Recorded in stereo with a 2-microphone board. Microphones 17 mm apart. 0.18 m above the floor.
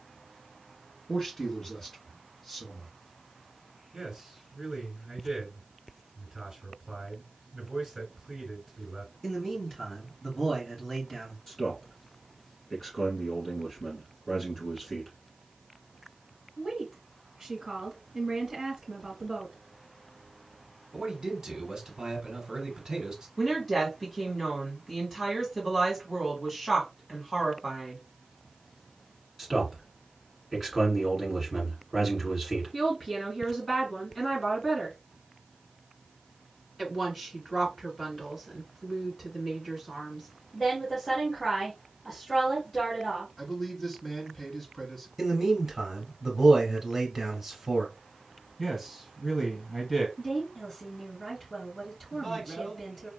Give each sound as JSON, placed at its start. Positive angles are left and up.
{"t": 1.1, "sound": "a man speaking", "side_deg": 30, "distance_m": 1.9}
{"t": 3.9, "sound": "a man speaking", "side_deg": -30, "distance_m": 1.9}
{"t": 9.2, "sound": "a man speaking", "side_deg": 30, "distance_m": 2.5}
{"t": 11.5, "sound": "a man speaking", "side_deg": 35, "distance_m": 2.5}
{"t": 16.6, "sound": "a woman speaking", "side_deg": -30, "distance_m": 1.1}
{"t": 20.9, "sound": "a man speaking", "side_deg": -40, "distance_m": 1.4}
{"t": 23.4, "sound": "a woman speaking", "side_deg": 15, "distance_m": 1.4}
{"t": 29.4, "sound": "a man speaking", "side_deg": 0, "distance_m": 1.5}
{"t": 32.7, "sound": "a woman speaking", "side_deg": 25, "distance_m": 1.7}
{"t": 36.8, "sound": "a woman speaking", "side_deg": 0, "distance_m": 1.9}
{"t": 40.5, "sound": "a woman speaking", "side_deg": 20, "distance_m": 1.8}
{"t": 43.4, "sound": "a man speaking", "side_deg": 20, "distance_m": 1.4}
{"t": 45.2, "sound": "a man speaking", "side_deg": -15, "distance_m": 1.1}
{"t": 48.6, "sound": "a man speaking", "side_deg": 0, "distance_m": 1.3}
{"t": 50.2, "sound": "a woman speaking", "side_deg": 30, "distance_m": 2.5}
{"t": 52.1, "sound": "a man speaking", "side_deg": 30, "distance_m": 2.5}